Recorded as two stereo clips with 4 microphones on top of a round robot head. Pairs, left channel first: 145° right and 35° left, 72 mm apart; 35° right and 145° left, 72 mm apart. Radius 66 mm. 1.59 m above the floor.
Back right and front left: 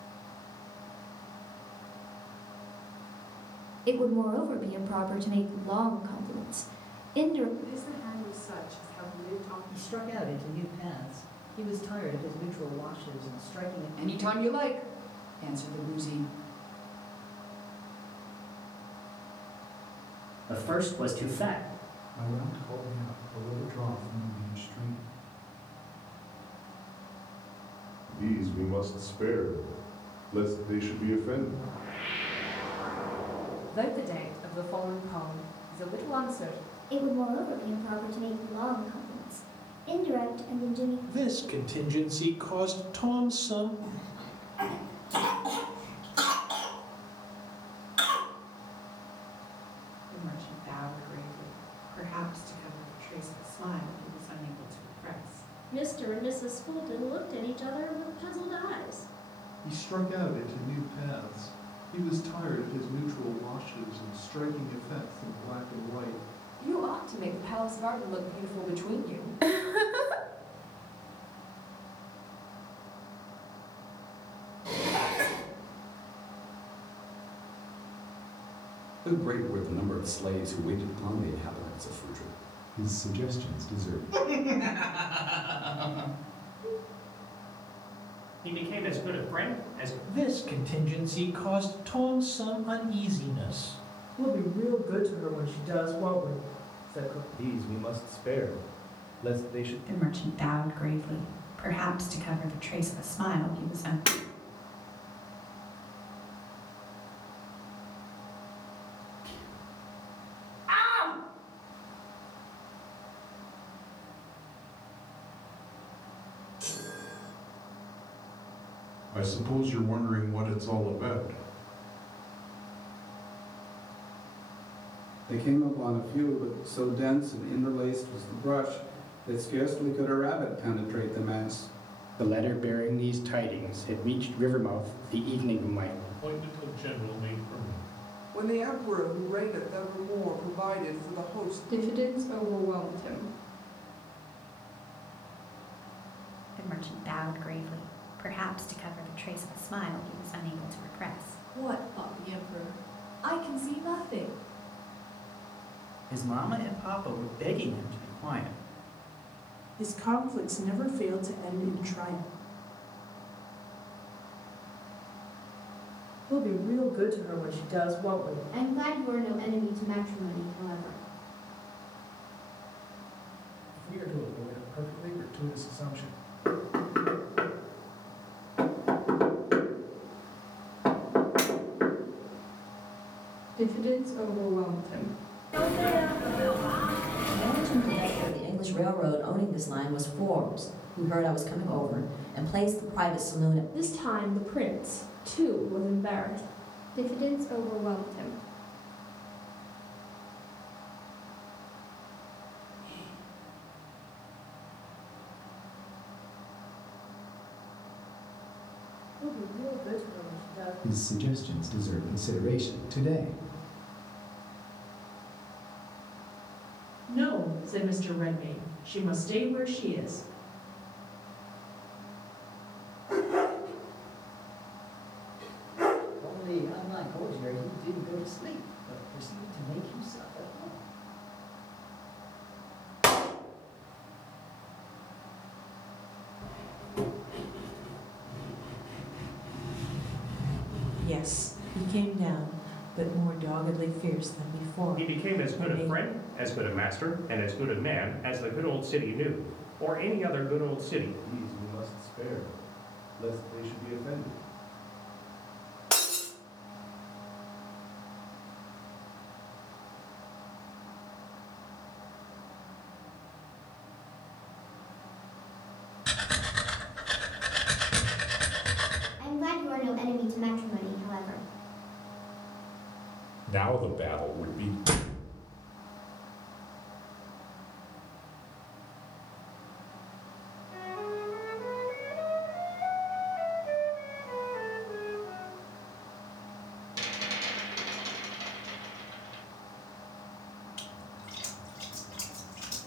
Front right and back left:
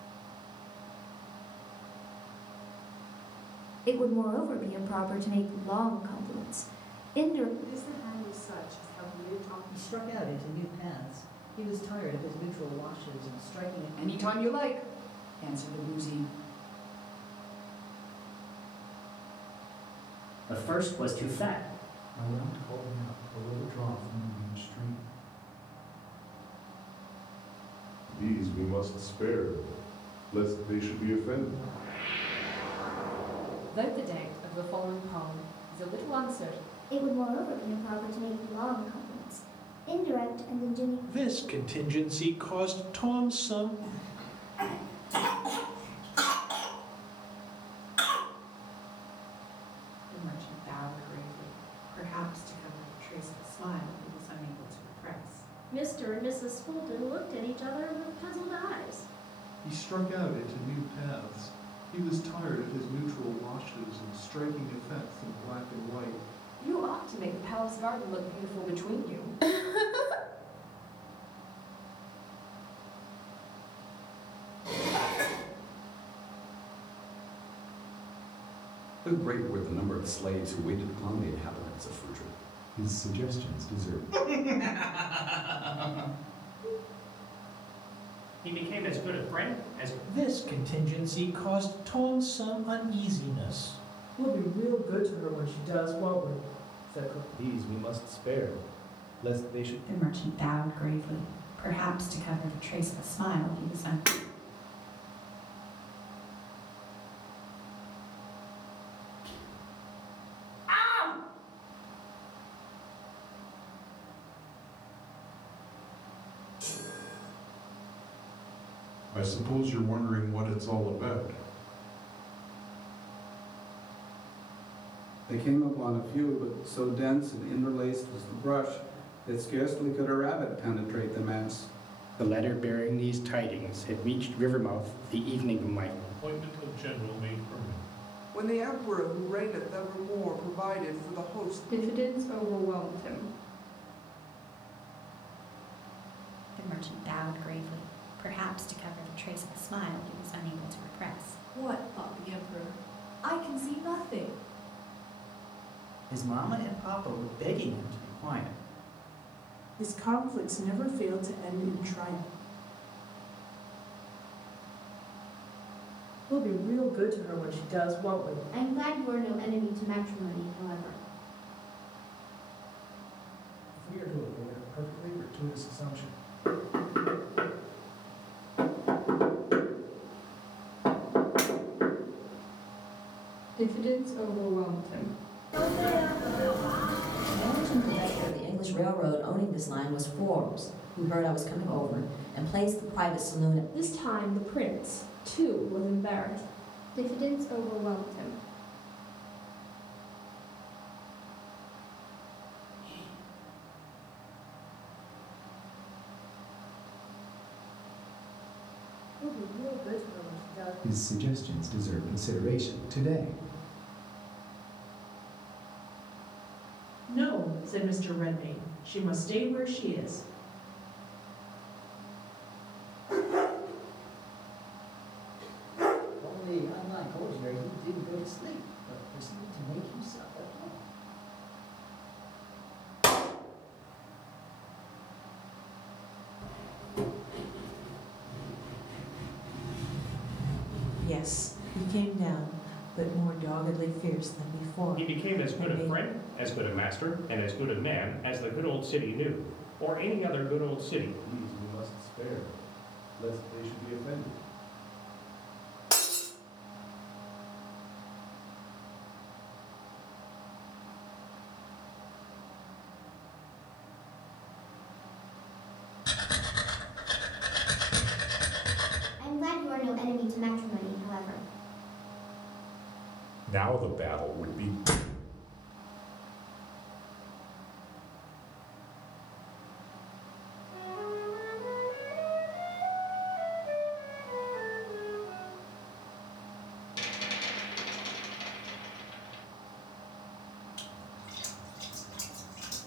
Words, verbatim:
It would moreover be improper to make long compliments. Indirect. Is the hand was such as how we were talking? He struck out into new paths. He was tired of his neutral washes and striking it. Any time you like, answered the Limousine. The first was too fat. I went out to call him out, a little draw from the main stream. These we must spare, lest they should be offended. Though the date of the following poem is a little uncertain, it would moreover be improper to make long compliments, indirect and ingenuous. This contingency caused Tom some. The merchant bowed gravely, perhaps to cover a trace of a smile he was unable to repress. Mister and Missus Fulton looked at each other with puzzled eyes. He struck out into new paths. He was tired of his neutral washes and striking effect from black and white. You ought to make the palace garden look beautiful between you. How great were the number of slaves who waited upon the inhabitants of Phutra. His suggestions deserve. He became as good a friend as... This contingency caused Tom some uneasiness. We'll be real good to her when she does, won't we? Said Cook. These we must spare, lest they should... The merchant bowed gravely, perhaps to cover the trace of a smile he was on. I suppose you're wondering what it's all about. They came upon a few, but so dense and interlaced was the brush that scarcely could a rabbit penetrate the mass. The letter bearing these tidings had reached Rivermouth the evening of my appointment of general made permanent. When the emperor who reigned at Evermore provided for the host, diffidence overwhelmed him. The merchant bowed gravely, perhaps to cover the trace of a smile he was unable to repress. What, thought the emperor? I can see nothing. His mama and papa were begging him to be quiet. His conflicts never failed to end in triumph. We'll be real good to her when she does, won't we? I'm glad you are no enemy to matrimony, however. If we are to avoid a perfectly gratuitous assumption. Diffidence overwhelmed him. The managing director of the English Railroad owning this line was Forbes, who heard I was coming over, and placed the private saloon at... This time the prince, too, was embarrassed. Diffidence overwhelmed him. His suggestions deserve consideration today. No, said Mister Redmayne. She must stay where she is. Only, unlike Hosier, he didn't go to sleep, but proceeded to make himself at home. Yes, he came down, but more doggedly fierce than before. He became as good a friend, as good a master, and as good a man as the good old city knew, or any other good old city. These we must spare, lest they should be offended. I'm glad you are no enemy to matrimony, however. Now the battle would be...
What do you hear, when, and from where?
3.9 s a woman speaking: 25° left, 0.6 m
7.6 s a woman speaking: 80° right, 1.7 m
9.7 s a man speaking: 60° right, 0.6 m
14.0 s a woman speaking: 30° left, 0.8 m
20.5 s a man speaking: 5° left, 1.1 m
22.1 s a man speaking: 10° right, 1.2 m
28.1 s a man speaking: 20° left, 1.5 m
31.6 s a whoosh: 110° left, 0.7 m
33.7 s a woman speaking: 160° left, 0.6 m
36.9 s a woman speaking: 20° left, 1.0 m
41.1 s a man speaking: 70° left, 0.7 m
43.8 s a cough: 25° left, 1.4 m
50.1 s a woman speaking: 25° left, 1.5 m
55.7 s a woman speaking: 145° right, 1.2 m
59.6 s a man speaking: 115° right, 0.7 m
66.6 s a woman speaking: 40° left, 1.4 m
69.4 s a giggle: 30° right, 0.6 m
74.7 s dishes clattering: 5° left, 1.3 m
79.0 s a man speaking: 65° left, 1.0 m
82.8 s a man speaking: 80° left, 1.3 m
84.1 s laughter: 80° left, 1.5 m
86.6 s a cowbell: 70° left, 1.9 m
88.4 s a man speaking: 80° left, 1.5 m
90.1 s a man speaking: 105° left, 0.9 m
94.2 s a woman speaking: 40° right, 0.6 m
97.3 s a man speaking: 145° left, 0.5 m
99.9 s a woman speaking: 60° right, 1.6 m
104.1 s breaking glass: 150° right, 1.6 m
109.2 s whispering: straight ahead, 1.1 m
110.7 s a shout: straight ahead, 1.5 m
116.6 s a chime: 50° right, 1.4 m
119.1 s a man speaking: 90° left, 1.2 m
125.3 s a man speaking: 60° left, 1.8 m
132.2 s a man speaking: 55° left, 0.7 m
136.0 s a man speaking: 125° right, 1.3 m
138.3 s a woman speaking: 50° left, 0.6 m
141.7 s a woman speaking: 35° left, 0.9 m
146.6 s a woman speaking: 145° left, 0.6 m
151.5 s a woman speaking: 55° left, 1.8 m
156.1 s a man speaking: 105° left, 0.8 m
159.8 s a woman speaking: 85° left, 0.7 m
166.3 s a woman speaking: 65° left, 2.0 m
168.5 s a woman speaking: 70° left, 1.1 m
173.7 s a man speaking: 35° right, 1.3 m
176.4 s knocking: 60° right, 1.1 m
181.4 s breaking glass: 20° left, 1.4 m
183.6 s a woman speaking: 20° right, 1.4 m
185.5 s a sneeze: 75° right, 0.9 m
187.3 s a woman speaking: straight ahead, 1.4 m
193.7 s a woman speaking: 35° right, 0.6 m
196.9 s a woman speaking: 85° right, 0.7 m
202.8 s whispering: 20° right, 0.7 m
209.2 s a woman speaking: 65° left, 1.9 m
210.8 s a man speaking: 170° right, 0.8 m
217.1 s a woman speaking: 20° left, 1.4 m
223.1 s a dog barking: 125° left, 1.1 m
226.2 s a man speaking: 60° right, 1.5 m
233.0 s a clap: 45° right, 1.3 m
236.4 s cutlery clinking: 80° right, 1.9 m
241.0 s a woman speaking: 5° left, 0.6 m
245.0 s a man speaking: 20° right, 0.7 m
251.2 s a man speaking: 35° right, 0.6 m
255.9 s breaking glass: 70° right, 1.8 m
266.1 s breathing: 60° right, 0.5 m
269.2 s a woman speaking: 80° left, 1.5 m
273.5 s a man speaking: 165° right, 0.6 m
274.9 s a door slam: 10° left, 0.6 m
280.7 s a flute: 135° left, 0.7 m
287.0 s a rattle: 10° right, 0.7 m
290.8 s a splash: 80° right, 1.7 m